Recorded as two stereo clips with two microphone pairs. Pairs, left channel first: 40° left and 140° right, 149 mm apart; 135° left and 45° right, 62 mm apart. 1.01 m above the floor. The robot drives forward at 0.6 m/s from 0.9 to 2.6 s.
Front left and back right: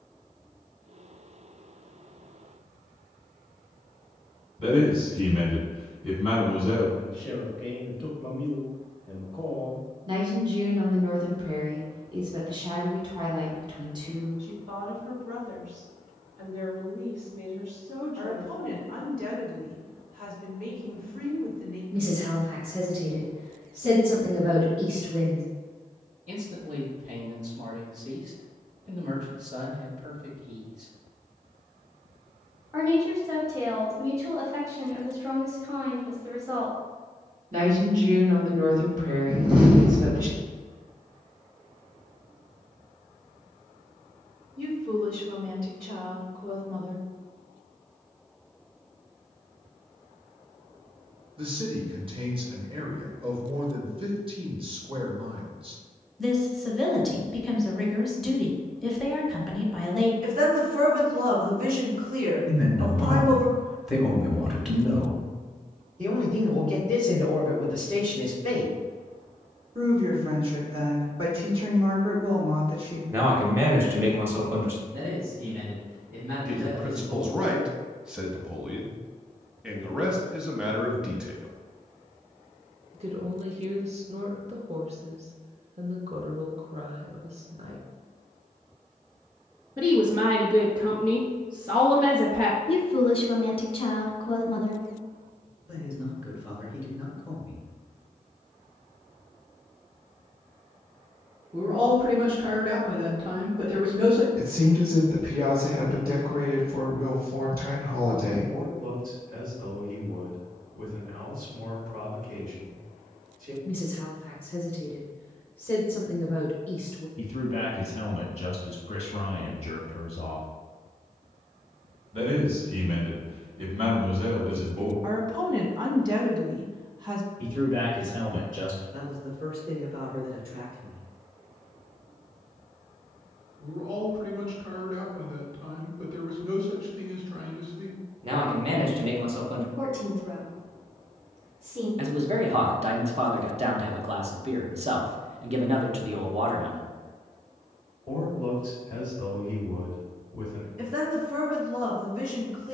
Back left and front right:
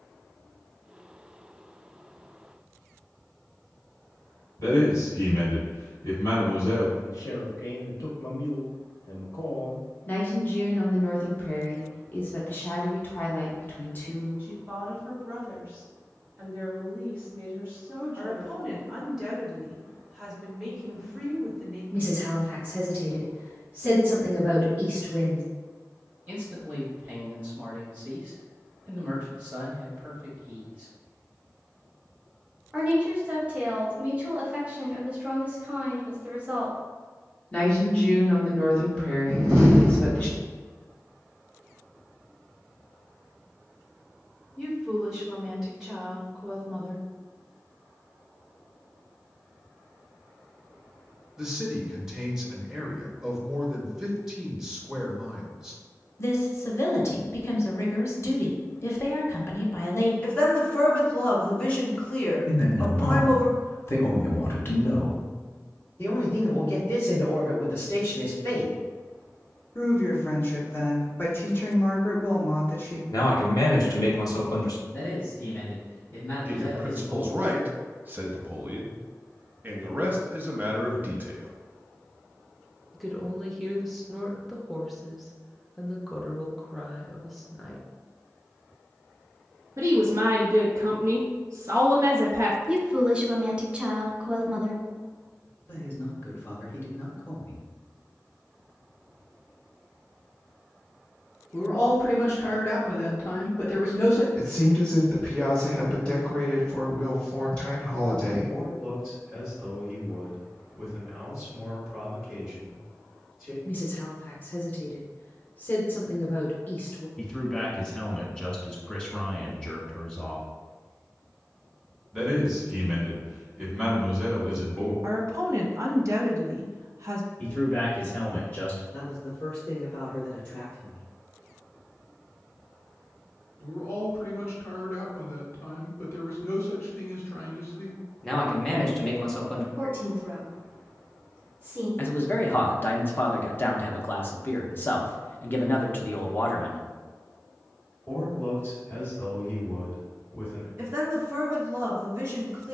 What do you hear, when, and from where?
4.6 s a man speaking: 170° left, 1.4 m
7.0 s a man speaking: 130° left, 0.6 m
10.1 s a woman speaking: 175° right, 0.6 m
14.4 s a woman speaking: 100° right, 1.9 m
18.1 s a woman speaking: 125° right, 1.7 m
21.9 s a woman speaking: 95° right, 1.4 m
26.3 s a man speaking: 105° right, 1.4 m
32.7 s a woman speaking: 85° right, 0.7 m
37.5 s a woman speaking: 155° right, 1.4 m
39.3 s a door slam: 80° right, 0.9 m
44.6 s a woman speaking: 120° right, 1.7 m
51.4 s a man speaking: 115° right, 0.7 m
56.2 s a woman speaking: 130° left, 0.7 m
60.2 s a woman speaking: 155° right, 0.9 m
62.5 s a man speaking: 135° left, 0.8 m
66.0 s a man speaking: 170° right, 1.5 m
69.8 s a woman speaking: straight behind, 1.0 m
73.1 s a man speaking: 150° left, 0.8 m
74.9 s a man speaking: 155° right, 1.0 m
76.5 s a man speaking: 55° right, 0.6 m
82.9 s a woman speaking: 130° right, 0.6 m
89.8 s a woman speaking: 80° right, 1.1 m
92.7 s a woman speaking: 20° left, 0.5 m
95.7 s a man speaking: 150° left, 1.0 m
101.5 s a man speaking: straight behind, 0.8 m
104.3 s a woman speaking: 150° right, 1.8 m
108.5 s a man speaking: 120° right, 1.8 m
113.7 s a woman speaking: 105° left, 0.5 m
117.2 s a man speaking: 60° left, 0.8 m
122.1 s a man speaking: 115° right, 1.0 m
125.0 s a woman speaking: 75° right, 0.7 m
127.4 s a man speaking: 160° right, 1.5 m
128.9 s a man speaking: 150° right, 1.5 m
133.6 s a man speaking: 165° left, 1.2 m
138.2 s a man speaking: 140° right, 0.7 m
139.8 s a woman speaking: 95° right, 1.8 m
142.0 s a man speaking: 170° right, 0.5 m
148.1 s a man speaking: 165° right, 1.7 m
150.8 s a woman speaking: 80° right, 1.2 m